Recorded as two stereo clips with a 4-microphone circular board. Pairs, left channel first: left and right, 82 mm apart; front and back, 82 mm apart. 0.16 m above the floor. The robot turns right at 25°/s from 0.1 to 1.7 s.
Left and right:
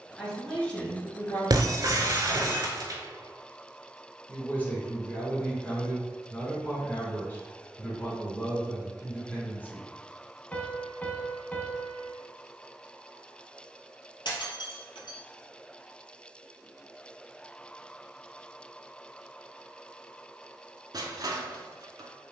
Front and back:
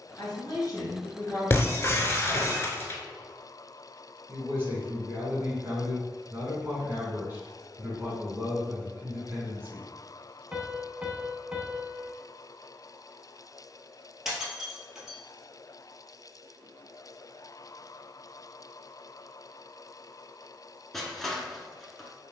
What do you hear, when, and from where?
0.2 s a woman speaking: 5° left, 1.9 m; by 2.5 s 45° left, 1.9 m
1.5 s breaking glass: 65° right, 0.8 m; by 3.0 s 60° right, 0.8 m
4.3 s a man speaking: 140° left, 1.6 m
10.5 s a piano: 130° left, 0.6 m
14.2 s breaking glass: 95° left, 1.1 m
20.9 s crushing: 85° right, 0.7 m